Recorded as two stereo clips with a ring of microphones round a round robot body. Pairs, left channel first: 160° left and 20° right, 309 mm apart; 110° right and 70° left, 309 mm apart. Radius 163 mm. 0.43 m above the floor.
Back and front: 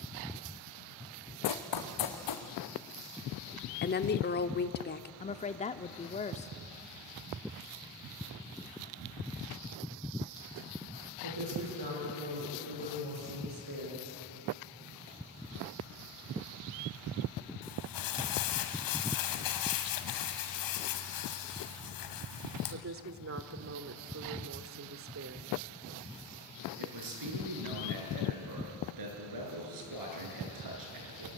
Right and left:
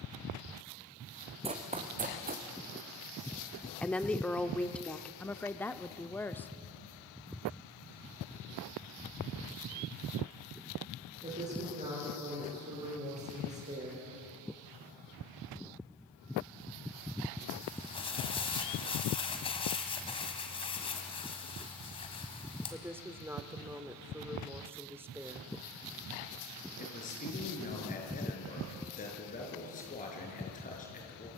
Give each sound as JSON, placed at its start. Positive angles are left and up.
{"t": 1.4, "sound": "running footsteps", "azimuth_deg": 140, "distance_m": 2.5}
{"t": 3.8, "sound": "a woman speaking", "azimuth_deg": 165, "distance_m": 1.1}
{"t": 5.2, "sound": "a woman speaking", "azimuth_deg": 175, "distance_m": 0.8}
{"t": 11.2, "sound": "a woman speaking", "azimuth_deg": 0, "distance_m": 9.0}
{"t": 17.6, "sound": "crumpling", "azimuth_deg": 175, "distance_m": 2.0}
{"t": 22.7, "sound": "a woman speaking", "azimuth_deg": -10, "distance_m": 1.5}
{"t": 26.8, "sound": "a man speaking", "azimuth_deg": -45, "distance_m": 6.5}